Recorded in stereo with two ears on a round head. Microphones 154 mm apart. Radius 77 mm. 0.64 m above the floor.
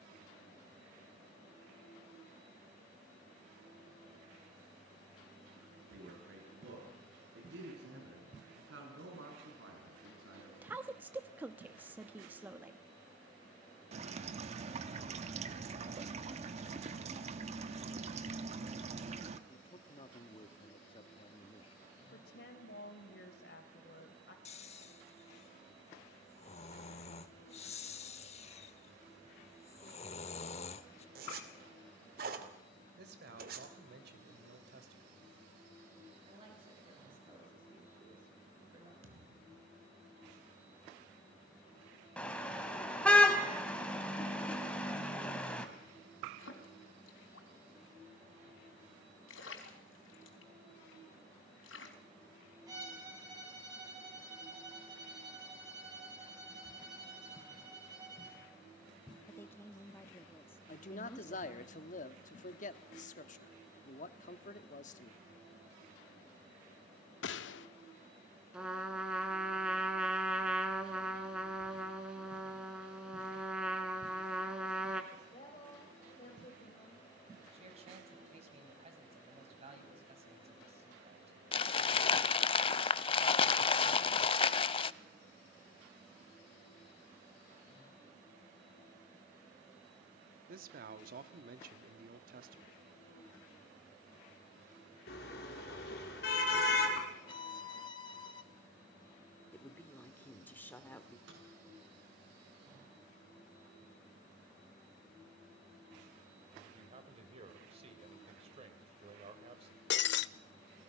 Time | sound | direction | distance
5.9 | a man speaking | 70° right (ahead or behind) | 8 m
10.6 | a woman speaking | 10° right (ahead or behind) | 0.8 m
13.9 | dripping | 40° right (ahead or behind) | 1.0 m
19.5 | a man speaking | 30° left (ahead or behind) | 1.0 m
22.1 | a woman speaking | 60° left (ahead or behind) | 3.5 m
24.4 | snoring | 40° left (ahead or behind) | 0.7 m
31.1 | a zipper | 55° right (ahead or behind) | 2.5 m
33.0 | a man speaking | 65° right (ahead or behind) | 3 m
36.3 | a woman speaking | 30° right (ahead or behind) | 9.5 m
39.0 | a thud | 90° right | 3 m
42.2 | a car horn | 5° left (ahead or behind) | 2 m
46.4 | a splash | 85° left | 3.5 m
52.7 | a violin | 20° right (ahead or behind) | 6 m
59.3 | a woman speaking | 15° left (ahead or behind) | 0.7 m
60.7 | a man speaking | 45° left (ahead or behind) | 1.1 m
67.2 | a gunshot | 75° left (ahead or behind) | 0.5 m
68.5 | a trumpet | 5° right (ahead or behind) | 1.7 m
75.1 | a woman speaking | 40° left (ahead or behind) | 3 m
77.5 | a man speaking | 40° right (ahead or behind) | 4.5 m
81.5 | crumpling | 30° left (ahead or behind) | 0.5 m
90.5 | a man speaking | 55° right (ahead or behind) | 0.8 m
95.1 | a car horn | 60° left (ahead or behind) | 4 m
97.3 | a violin | 25° left (ahead or behind) | 1.0 m
99.5 | a woman speaking | 10° left (ahead or behind) | 1.6 m
101.3 | a microwave | 75° right (ahead or behind) | 6 m
106.5 | a man speaking | 35° right (ahead or behind) | 2.5 m
109.9 | breaking glass | 70° left (ahead or behind) | 0.6 m